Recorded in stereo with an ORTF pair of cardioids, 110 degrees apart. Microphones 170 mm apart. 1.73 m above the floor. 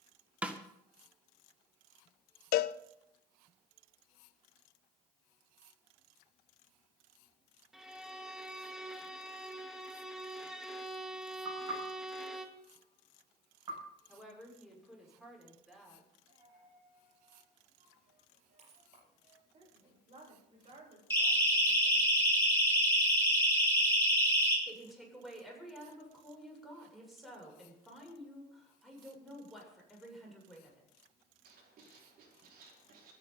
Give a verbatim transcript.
However, he had put his heart into that. Certainly. Love it, regardless of what it can take away every atom of coal you've got, if so, and fine you, I don't know what, for every hundredweight of it.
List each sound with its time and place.
0.4 s a snare drum: 10° right, 1.7 m
2.5 s a cowbell: 65° left, 0.6 m
7.7 s a violin: 5° right, 2 m
11.4 s knocking: 30° right, 6.5 m
14.1 s a woman speaking: 5° right, 7 m
16.3 s a dropped coin: 45° right, 5.5 m
19.5 s a woman speaking: 35° right, 8.5 m
21.1 s a siren: 10° left, 9.5 m
24.7 s a woman speaking: straight ahead, 7.5 m
31.4 s writing: 65° right, 5 m